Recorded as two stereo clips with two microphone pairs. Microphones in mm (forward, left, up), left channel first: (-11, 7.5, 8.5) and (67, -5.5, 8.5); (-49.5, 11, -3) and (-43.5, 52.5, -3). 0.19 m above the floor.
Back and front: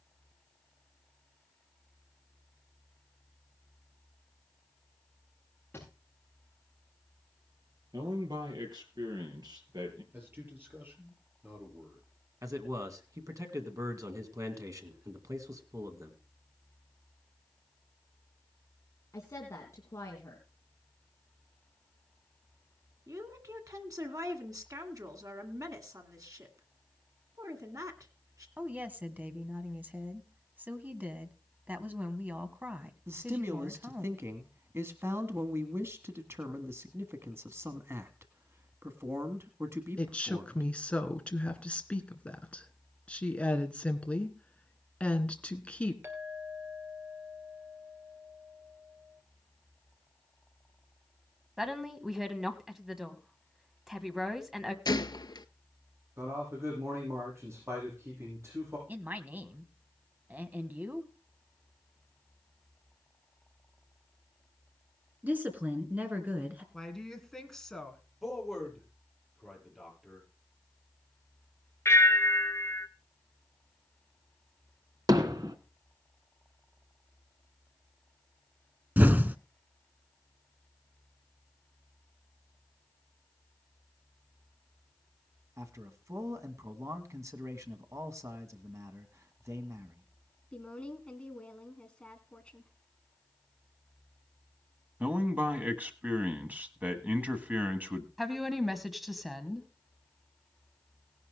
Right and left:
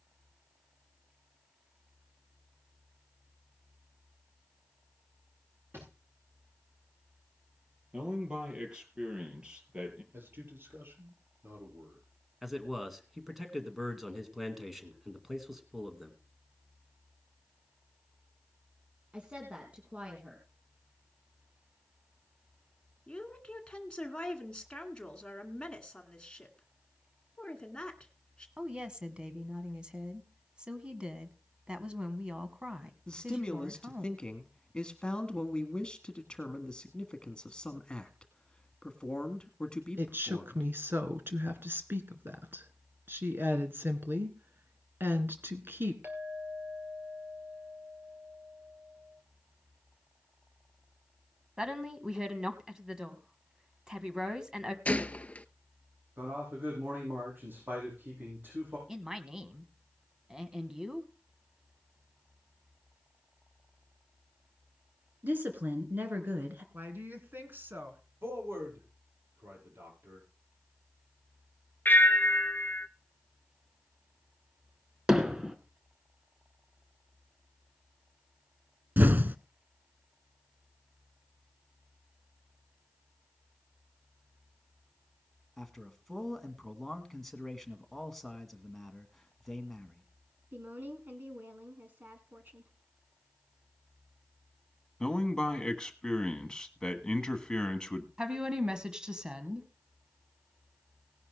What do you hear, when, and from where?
5.7 s a thud: 105° left, 7 m
7.9 s a man speaking: 15° left, 3.5 m
10.1 s a man speaking: 55° left, 5.5 m
12.4 s a man speaking: 5° right, 1.8 m
19.1 s a woman speaking: 135° left, 2 m
23.1 s a woman speaking: 35° right, 1.9 m
28.6 s a woman speaking: 40° left, 1.4 m
33.1 s a man speaking: 45° right, 1.3 m
40.0 s a woman speaking: 95° left, 1.9 m
46.0 s a clink: 50° left, 2 m
51.6 s a woman speaking: 60° left, 1.4 m
54.9 s a gunshot: 160° right, 0.5 m
56.2 s a man speaking: 45° left, 7 m
58.9 s a man speaking: 25° left, 1.2 m
65.2 s a woman speaking: 55° left, 2.5 m
66.7 s a woman speaking: 85° left, 2.5 m
68.2 s a man speaking: 75° left, 6 m
71.8 s a bell: 135° right, 0.8 m
75.1 s hammering: 10° left, 1.2 m
79.0 s an explosion: 55° left, 0.6 m
85.6 s a man speaking: 15° right, 1.5 m
90.5 s a woman speaking: 95° left, 1.8 m
95.0 s a man speaking: 45° right, 1.2 m
98.2 s a woman speaking: 75° left, 1.1 m